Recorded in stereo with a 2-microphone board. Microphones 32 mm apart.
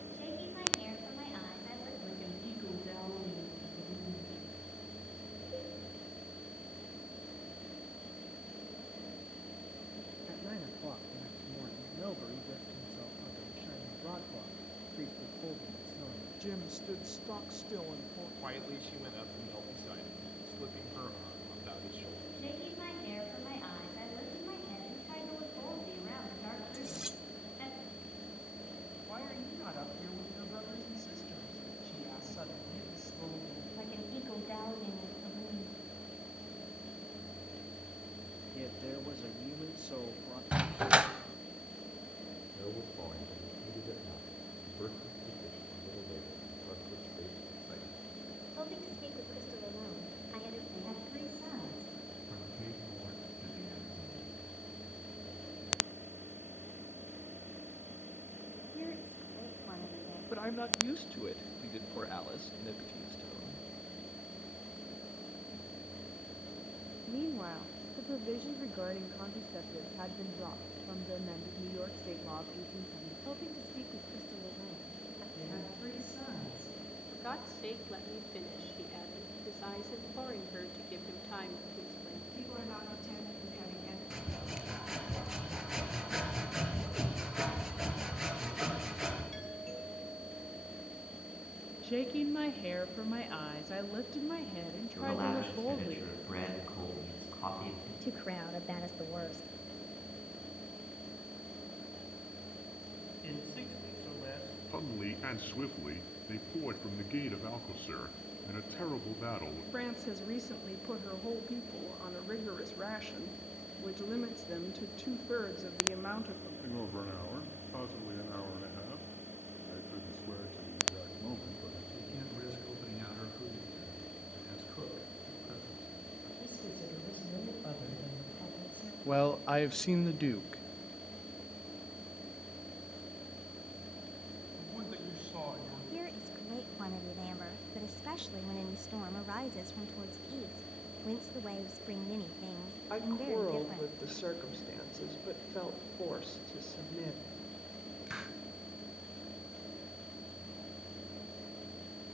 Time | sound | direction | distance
0.1 | a woman speaking | 35° left (ahead or behind) | 8 m
2.0 | a woman speaking | 50° left (ahead or behind) | 9 m
5.5 | a cowbell | 20° left (ahead or behind) | 8.5 m
10.3 | a man speaking | 55° right (ahead or behind) | 1.0 m
16.4 | a woman speaking | 25° right (ahead or behind) | 0.7 m
18.4 | a man speaking | 55° right (ahead or behind) | 2 m
22.3 | a woman speaking | 80° left | 6.5 m
26.7 | cutlery clinking | 15° right (ahead or behind) | 1.3 m
29.1 | a woman speaking | 20° left (ahead or behind) | 4.5 m
33.8 | a woman speaking | 55° left (ahead or behind) | 4 m
38.5 | a man speaking | 40° right (ahead or behind) | 1.1 m
40.5 | a dog barking | 40° right (ahead or behind) | 1.1 m
42.5 | a man speaking | 70° left (ahead or behind) | 2.5 m
48.6 | a woman speaking | 35° right (ahead or behind) | 3 m
50.7 | a woman speaking | 75° right (ahead or behind) | 6.5 m
52.3 | a man speaking | 65° right (ahead or behind) | 8 m
58.7 | a woman speaking | 55° left (ahead or behind) | 2 m
60.3 | a man speaking | 40° left (ahead or behind) | 0.7 m
67.1 | a woman speaking | 55° right (ahead or behind) | 0.7 m
73.2 | a woman speaking | 35° right (ahead or behind) | 1.0 m
75.3 | a woman speaking | 85° left | 8 m
77.1 | a woman speaking | 25° left (ahead or behind) | 2.5 m
82.3 | a woman speaking | 5° left (ahead or behind) | 8 m
84.1 | sawing | 15° right (ahead or behind) | 5 m
89.3 | a doorbell | 15° left (ahead or behind) | 8 m
91.8 | a woman speaking | 5° left (ahead or behind) | 1.2 m
95.0 | a man speaking | 80° left | 6.5 m
98.0 | a woman speaking | 20° left (ahead or behind) | 0.8 m
103.2 | a man speaking | 65° left (ahead or behind) | 4 m
104.7 | a man speaking | 65° left (ahead or behind) | 1.3 m
109.7 | a woman speaking | centre (ahead or behind) | 1.4 m
116.5 | a man speaking | 30° left (ahead or behind) | 1.5 m
121.9 | a man speaking | 35° right (ahead or behind) | 6.5 m
126.4 | a woman speaking | 55° left (ahead or behind) | 4 m
129.1 | a man speaking | 15° left (ahead or behind) | 0.5 m
134.6 | a man speaking | 40° right (ahead or behind) | 4 m
135.9 | a woman speaking | 25° right (ahead or behind) | 0.5 m
142.9 | a woman speaking | 30° left (ahead or behind) | 2.5 m
148.1 | a hiss | 20° right (ahead or behind) | 1.1 m